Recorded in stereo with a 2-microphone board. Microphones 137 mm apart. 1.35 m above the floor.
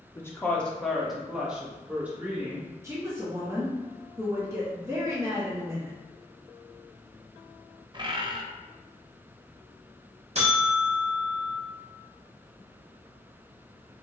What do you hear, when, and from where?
0.1 s a woman speaking: 20° left (ahead or behind), 0.8 m; by 2.7 s 15° right (ahead or behind), 2 m
2.8 s a woman speaking: 20° right (ahead or behind), 0.9 m
7.9 s a bird: 35° right (ahead or behind), 0.7 m
10.3 s a buzzer: 55° right (ahead or behind), 1.2 m